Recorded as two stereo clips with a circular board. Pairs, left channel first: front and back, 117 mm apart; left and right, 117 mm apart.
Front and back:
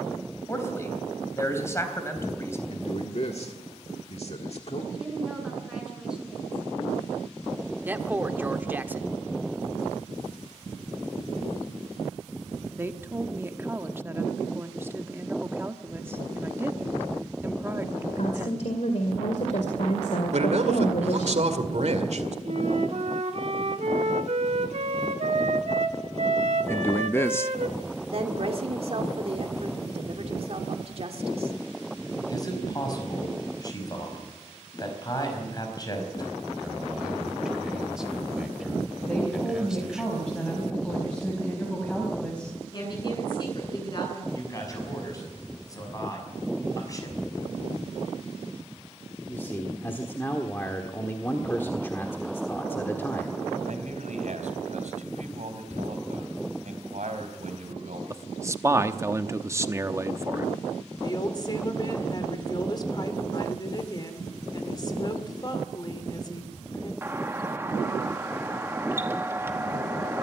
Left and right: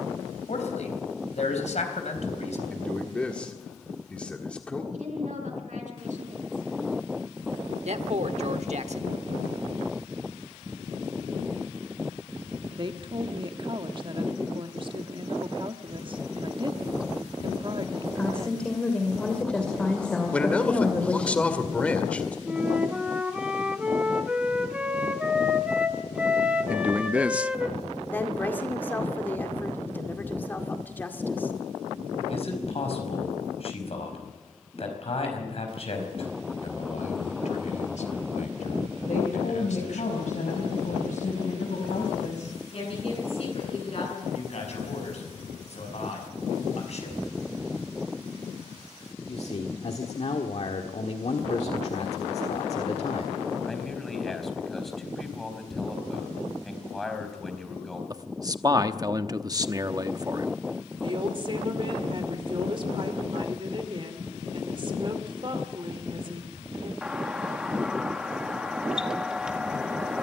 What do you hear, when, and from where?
0.5 s a man speaking: 70° left, 3 m
2.7 s a man speaking: 10° left, 1.7 m
4.9 s a woman speaking: 95° right, 6.5 m
7.8 s a man speaking: 105° right, 1.2 m
12.8 s a woman speaking: 115° right, 1.2 m
18.1 s a woman speaking: 10° left, 2 m
20.3 s a man speaking: 170° left, 2 m
22.4 s a flute: 170° right, 1.3 m
26.7 s a man speaking: 30° right, 0.5 m
28.1 s a woman speaking: 160° left, 2 m
32.3 s a man speaking: 55° left, 5 m
36.6 s a man speaking: 95° left, 3 m
39.1 s a woman speaking: 80° left, 3.5 m
42.7 s a woman speaking: 50° left, 9.5 m
44.3 s a man speaking: 60° left, 6 m
49.3 s a man speaking: 70° left, 1.4 m
53.6 s a man speaking: straight behind, 3.5 m
58.1 s a man speaking: 130° right, 0.9 m
61.0 s a woman speaking: 50° right, 2.5 m
67.0 s a doorbell: 165° right, 1.1 m